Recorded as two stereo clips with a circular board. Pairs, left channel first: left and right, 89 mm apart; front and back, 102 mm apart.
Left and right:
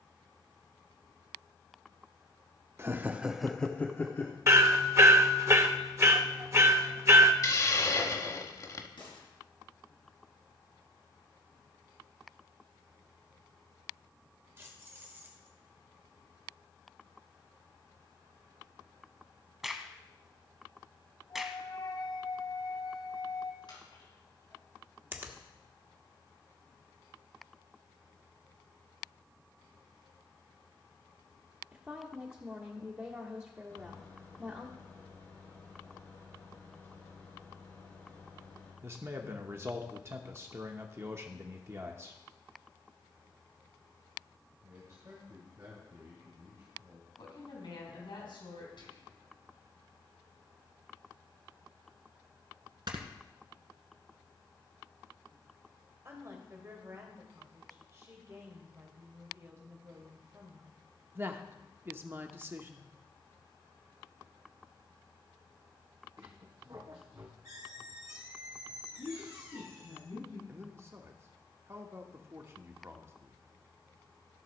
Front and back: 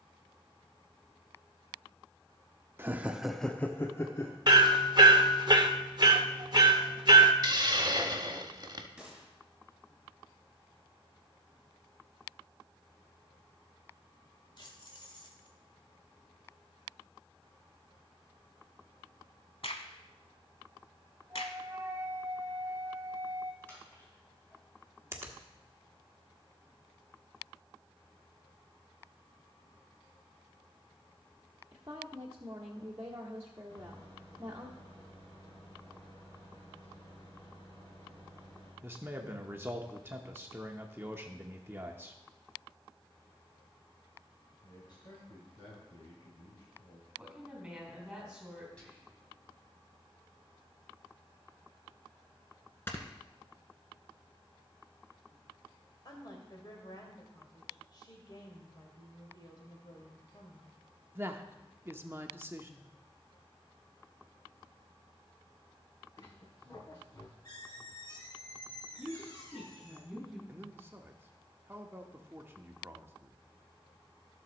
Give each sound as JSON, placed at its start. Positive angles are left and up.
{"t": 2.8, "sound": "laughter", "azimuth_deg": -125, "distance_m": 0.8}
{"t": 4.5, "sound": "hammering", "azimuth_deg": -140, "distance_m": 0.7}
{"t": 7.4, "sound": "a hiss", "azimuth_deg": 135, "distance_m": 0.9}
{"t": 9.0, "sound": "a gunshot", "azimuth_deg": 95, "distance_m": 4.0}
{"t": 14.6, "sound": "keys jangling", "azimuth_deg": -30, "distance_m": 1.5}
{"t": 19.6, "sound": "a crack", "azimuth_deg": -5, "distance_m": 0.9}
{"t": 21.3, "sound": "a flute", "azimuth_deg": 120, "distance_m": 1.5}
{"t": 23.6, "sound": "a splash", "azimuth_deg": 70, "distance_m": 4.5}
{"t": 25.1, "sound": "a finger snap", "azimuth_deg": -135, "distance_m": 1.2}
{"t": 31.7, "sound": "a woman speaking", "azimuth_deg": -140, "distance_m": 1.4}
{"t": 33.7, "sound": "a microwave", "azimuth_deg": 25, "distance_m": 5.0}
{"t": 38.8, "sound": "a man speaking", "azimuth_deg": -125, "distance_m": 0.8}
{"t": 44.6, "sound": "a man speaking", "azimuth_deg": -40, "distance_m": 2.5}
{"t": 47.2, "sound": "a woman speaking", "azimuth_deg": 90, "distance_m": 4.5}
{"t": 48.8, "sound": "whispering", "azimuth_deg": 80, "distance_m": 3.5}
{"t": 52.9, "sound": "snoring", "azimuth_deg": -65, "distance_m": 1.4}
{"t": 56.0, "sound": "a woman speaking", "azimuth_deg": -40, "distance_m": 2.5}
{"t": 61.1, "sound": "a woman speaking", "azimuth_deg": -130, "distance_m": 0.8}
{"t": 66.2, "sound": "a squeak", "azimuth_deg": -50, "distance_m": 2.5}
{"t": 69.0, "sound": "a woman speaking", "azimuth_deg": 90, "distance_m": 6.0}
{"t": 70.5, "sound": "a man speaking", "azimuth_deg": -125, "distance_m": 1.0}